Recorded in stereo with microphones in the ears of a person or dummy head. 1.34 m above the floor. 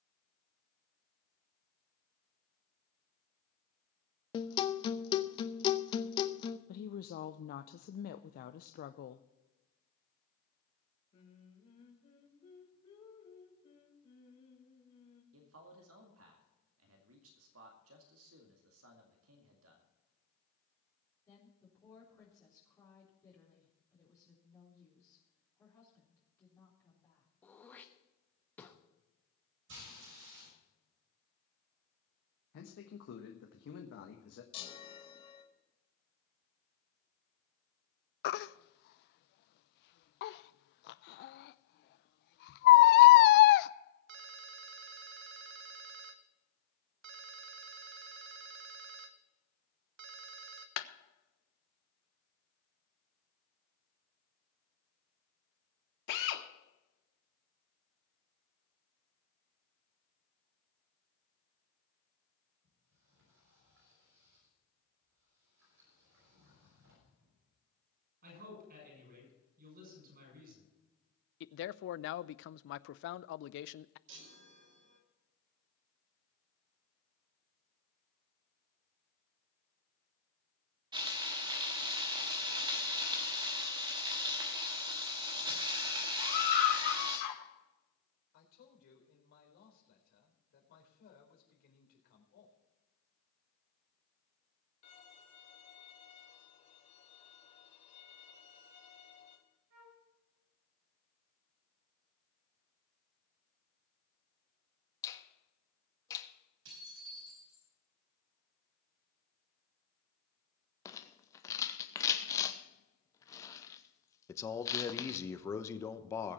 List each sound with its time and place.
4.3 s a guitar: 25° left (ahead or behind), 0.6 m
6.7 s a woman speaking: 55° left (ahead or behind), 0.6 m
11.1 s singing: 35° left (ahead or behind), 5.5 m
15.3 s a man speaking: 85° right, 2.0 m
21.3 s a woman speaking: 20° left (ahead or behind), 4 m
27.4 s throat clearing: 10° left (ahead or behind), 1.2 m
29.7 s frying: 70° right (ahead or behind), 6.5 m
32.5 s a man speaking: 70° left (ahead or behind), 1.3 m
34.5 s a chime: 30° left (ahead or behind), 2.5 m
38.2 s a baby crying: 60° left (ahead or behind), 0.5 m
44.1 s a ringtone: 60° right (ahead or behind), 0.7 m
50.8 s a clap: 75° left (ahead or behind), 1.2 m
56.1 s a drill: 65° left (ahead or behind), 1.4 m
62.6 s a sliding door: 70° right (ahead or behind), 7 m
68.2 s a man speaking: 55° right (ahead or behind), 7 m
71.4 s a man speaking: 75° left (ahead or behind), 0.5 m
74.1 s a chime: 70° right (ahead or behind), 2.0 m
80.9 s frying: 20° right (ahead or behind), 1.1 m
86.2 s a scream: 60° left (ahead or behind), 5 m
88.3 s a man speaking: 60° left (ahead or behind), 4 m
94.8 s a violin: 40° left (ahead or behind), 2.5 m
99.7 s a flute: 65° right (ahead or behind), 4.5 m
105.0 s a finger snap: 20° left (ahead or behind), 1.4 m
106.7 s dishes clattering: 80° right, 5 m
110.8 s a rattle: 15° left (ahead or behind), 1.0 m
114.3 s a man speaking: 15° left (ahead or behind), 0.9 m